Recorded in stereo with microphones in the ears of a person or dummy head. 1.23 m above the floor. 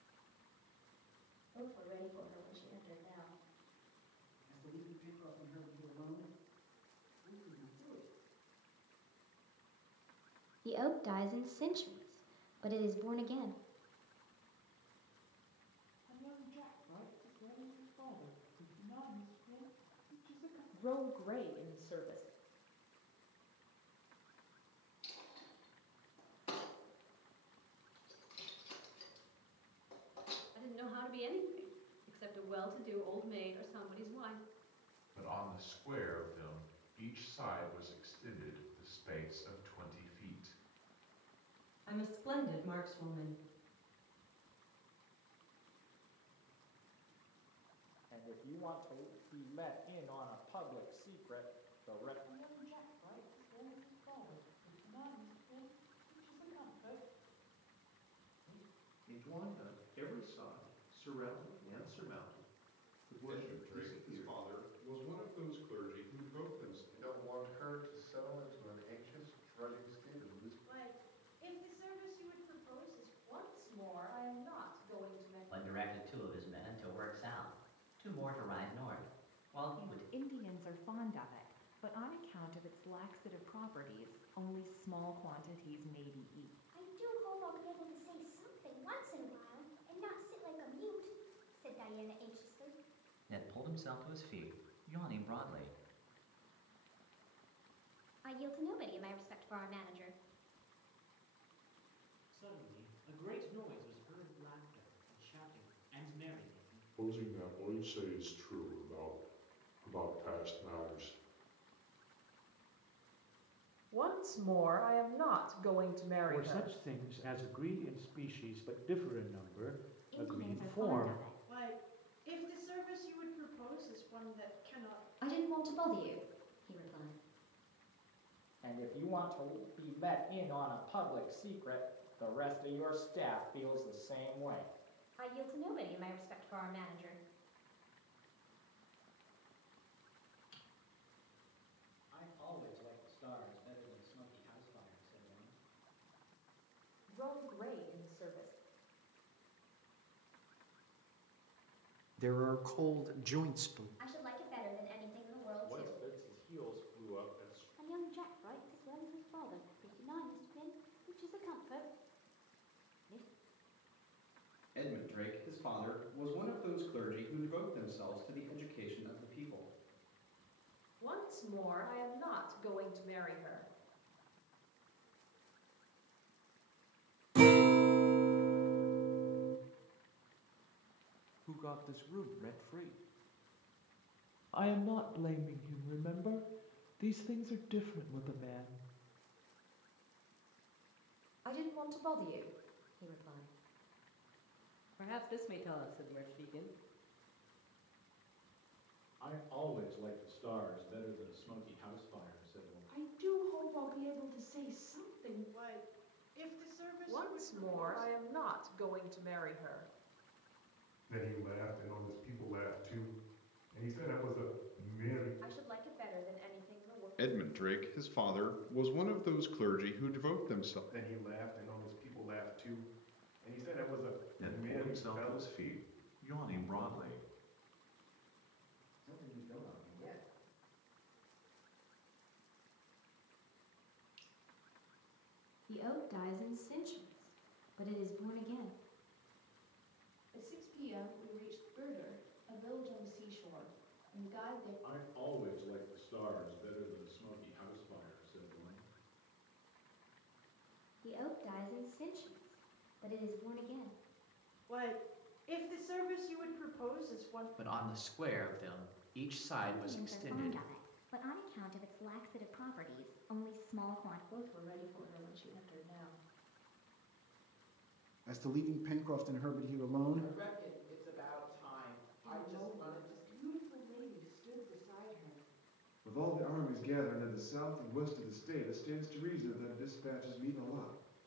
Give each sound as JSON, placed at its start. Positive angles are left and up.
{"t": 1.5, "sound": "a woman speaking", "side_deg": -20, "distance_m": 3.5}
{"t": 4.5, "sound": "a man speaking", "side_deg": -5, "distance_m": 2.5}
{"t": 10.7, "sound": "a woman speaking", "side_deg": -20, "distance_m": 0.7}
{"t": 16.1, "sound": "a woman speaking", "side_deg": 40, "distance_m": 1.2}
{"t": 20.7, "sound": "a woman speaking", "side_deg": 25, "distance_m": 0.7}
{"t": 25.0, "sound": "a dropped coin", "side_deg": 30, "distance_m": 1.3}
{"t": 30.6, "sound": "a woman speaking", "side_deg": -35, "distance_m": 1.3}
{"t": 35.1, "sound": "a man speaking", "side_deg": 5, "distance_m": 3.0}
{"t": 41.9, "sound": "a woman speaking", "side_deg": 15, "distance_m": 2.5}
{"t": 48.1, "sound": "a man speaking", "side_deg": 15, "distance_m": 0.8}
{"t": 52.2, "sound": "a woman speaking", "side_deg": 55, "distance_m": 2.5}
{"t": 59.1, "sound": "a man speaking", "side_deg": 35, "distance_m": 1.3}
{"t": 63.3, "sound": "a man speaking", "side_deg": -5, "distance_m": 3.5}
{"t": 66.9, "sound": "a man speaking", "side_deg": -20, "distance_m": 2.5}
{"t": 70.7, "sound": "a woman speaking", "side_deg": 15, "distance_m": 2.5}
{"t": 73.3, "sound": "a woman speaking", "side_deg": -15, "distance_m": 2.5}
{"t": 75.5, "sound": "a man speaking", "side_deg": 5, "distance_m": 3.0}
{"t": 80.1, "sound": "a woman speaking", "side_deg": 40, "distance_m": 0.6}
{"t": 86.7, "sound": "a woman speaking", "side_deg": -5, "distance_m": 1.2}
{"t": 93.3, "sound": "a man speaking", "side_deg": -50, "distance_m": 1.0}
{"t": 98.2, "sound": "a woman speaking", "side_deg": -5, "distance_m": 1.0}
{"t": 102.3, "sound": "a man speaking", "side_deg": -30, "distance_m": 2.5}
{"t": 107.0, "sound": "a man speaking", "side_deg": 0, "distance_m": 3.0}
{"t": 113.9, "sound": "a woman speaking", "side_deg": -65, "distance_m": 0.6}
{"t": 116.3, "sound": "a man speaking", "side_deg": 5, "distance_m": 0.7}
{"t": 120.1, "sound": "a woman speaking", "side_deg": 50, "distance_m": 1.1}
{"t": 121.5, "sound": "a woman speaking", "side_deg": -30, "distance_m": 3.0}
{"t": 125.2, "sound": "a woman speaking", "side_deg": 25, "distance_m": 1.4}
{"t": 128.6, "sound": "a man speaking", "side_deg": 20, "distance_m": 1.2}
{"t": 135.2, "sound": "a woman speaking", "side_deg": -5, "distance_m": 1.2}
{"t": 140.5, "sound": "typing on a keyboard", "side_deg": 65, "distance_m": 1.4}
{"t": 142.1, "sound": "a man speaking", "side_deg": 35, "distance_m": 1.8}
{"t": 147.1, "sound": "a woman speaking", "side_deg": 15, "distance_m": 1.3}
{"t": 152.2, "sound": "a man speaking", "side_deg": -50, "distance_m": 0.6}
{"t": 154.0, "sound": "a woman speaking", "side_deg": -5, "distance_m": 2.5}
{"t": 155.6, "sound": "a man speaking", "side_deg": 15, "distance_m": 1.1}
{"t": 157.8, "sound": "a woman speaking", "side_deg": 5, "distance_m": 0.9}
{"t": 164.8, "sound": "a man speaking", "side_deg": 35, "distance_m": 1.6}
{"t": 171.0, "sound": "a woman speaking", "side_deg": 60, "distance_m": 1.5}
{"t": 177.3, "sound": "a guitar", "side_deg": -25, "distance_m": 0.5}
{"t": 181.5, "sound": "a woman speaking", "side_deg": 10, "distance_m": 0.6}
{"t": 184.5, "sound": "a woman speaking", "side_deg": 30, "distance_m": 0.5}
{"t": 191.4, "sound": "a woman speaking", "side_deg": -15, "distance_m": 0.8}
{"t": 195.0, "sound": "a man speaking", "side_deg": 40, "distance_m": 0.7}
{"t": 199.2, "sound": "a man speaking", "side_deg": 0, "distance_m": 2.5}
{"t": 202.9, "sound": "a woman speaking", "side_deg": -15, "distance_m": 1.9}
{"t": 205.5, "sound": "a woman speaking", "side_deg": -20, "distance_m": 1.3}
{"t": 207.1, "sound": "a woman speaking", "side_deg": -65, "distance_m": 0.6}
{"t": 211.1, "sound": "a man speaking", "side_deg": 60, "distance_m": 2.5}
{"t": 215.4, "sound": "a woman speaking", "side_deg": -10, "distance_m": 1.2}
{"t": 217.2, "sound": "a man speaking", "side_deg": 45, "distance_m": 0.6}
{"t": 220.9, "sound": "a man speaking", "side_deg": -5, "distance_m": 2.5}
{"t": 224.4, "sound": "a man speaking", "side_deg": 75, "distance_m": 1.2}
{"t": 229.0, "sound": "a man speaking", "side_deg": 0, "distance_m": 2.0}
{"t": 234.2, "sound": "dripping", "side_deg": -30, "distance_m": 1.0}
{"t": 235.7, "sound": "a woman speaking", "side_deg": 70, "distance_m": 1.1}
{"t": 240.3, "sound": "a woman speaking", "side_deg": -20, "distance_m": 3.0}
{"t": 244.8, "sound": "a man speaking", "side_deg": 60, "distance_m": 1.5}
{"t": 251.0, "sound": "a woman speaking", "side_deg": 35, "distance_m": 1.3}
{"t": 254.7, "sound": "a woman speaking", "side_deg": 5, "distance_m": 0.9}
{"t": 257.6, "sound": "a man speaking", "side_deg": 5, "distance_m": 1.2}
{"t": 259.7, "sound": "a woman speaking", "side_deg": 40, "distance_m": 0.6}
{"t": 264.3, "sound": "a woman speaking", "side_deg": 25, "distance_m": 1.3}
{"t": 268.3, "sound": "a man speaking", "side_deg": -15, "distance_m": 0.6}
{"t": 270.2, "sound": "a woman speaking", "side_deg": -25, "distance_m": 3.0}
{"t": 272.2, "sound": "a woman speaking", "side_deg": -25, "distance_m": 3.5}
{"t": 276.1, "sound": "a man speaking", "side_deg": 50, "distance_m": 1.6}